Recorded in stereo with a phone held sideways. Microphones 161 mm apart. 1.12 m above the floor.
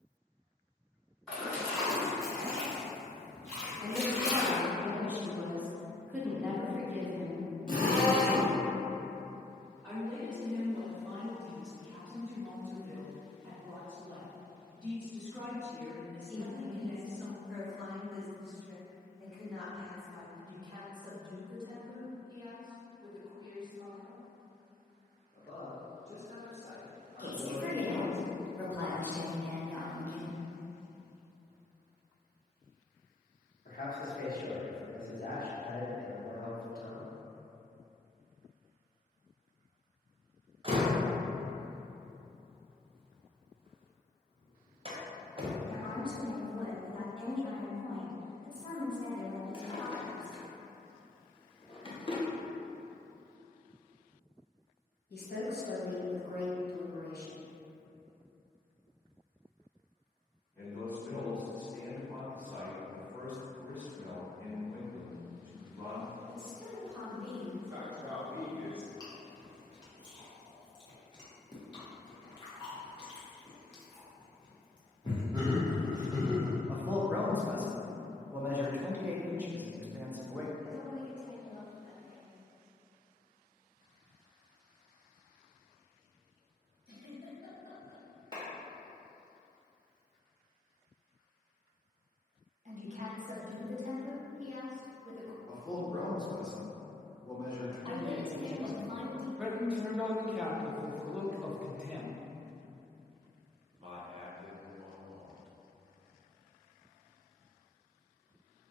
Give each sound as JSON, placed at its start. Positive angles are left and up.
{"t": 1.3, "sound": "a splash", "side_deg": 0, "distance_m": 1.7}
{"t": 3.8, "sound": "a woman speaking", "side_deg": -10, "distance_m": 0.6}
{"t": 7.7, "sound": "a drill", "side_deg": 55, "distance_m": 1.0}
{"t": 9.8, "sound": "a woman speaking", "side_deg": -20, "distance_m": 1.4}
{"t": 16.3, "sound": "a woman speaking", "side_deg": 0, "distance_m": 1.2}
{"t": 20.3, "sound": "a woman speaking", "side_deg": -25, "distance_m": 1.0}
{"t": 25.3, "sound": "a man speaking", "side_deg": 45, "distance_m": 0.8}
{"t": 27.2, "sound": "a woman speaking", "side_deg": 10, "distance_m": 0.9}
{"t": 33.6, "sound": "a man speaking", "side_deg": 60, "distance_m": 1.0}
{"t": 40.6, "sound": "a door slam", "side_deg": -35, "distance_m": 0.6}
{"t": 45.7, "sound": "a woman speaking", "side_deg": 30, "distance_m": 1.0}
{"t": 49.5, "sound": "a drawer", "side_deg": 30, "distance_m": 0.5}
{"t": 55.1, "sound": "a woman speaking", "side_deg": 80, "distance_m": 1.0}
{"t": 60.5, "sound": "a man speaking", "side_deg": 0, "distance_m": 1.6}
{"t": 66.3, "sound": "a woman speaking", "side_deg": -5, "distance_m": 1.5}
{"t": 67.6, "sound": "a man speaking", "side_deg": -15, "distance_m": 1.3}
{"t": 69.0, "sound": "chewing", "side_deg": 25, "distance_m": 0.9}
{"t": 75.3, "sound": "laughter", "side_deg": -25, "distance_m": 1.0}
{"t": 76.7, "sound": "a man speaking", "side_deg": -10, "distance_m": 0.5}
{"t": 80.6, "sound": "a woman speaking", "side_deg": 55, "distance_m": 1.0}
{"t": 86.8, "sound": "a giggle", "side_deg": 75, "distance_m": 1.3}
{"t": 88.3, "sound": "a clap", "side_deg": -25, "distance_m": 1.3}
{"t": 92.7, "sound": "a woman speaking", "side_deg": -50, "distance_m": 0.8}
{"t": 95.5, "sound": "a man speaking", "side_deg": 25, "distance_m": 0.9}
{"t": 97.8, "sound": "a woman speaking", "side_deg": -30, "distance_m": 0.6}
{"t": 99.4, "sound": "a man speaking", "side_deg": -5, "distance_m": 0.6}
{"t": 103.8, "sound": "a man speaking", "side_deg": -35, "distance_m": 0.5}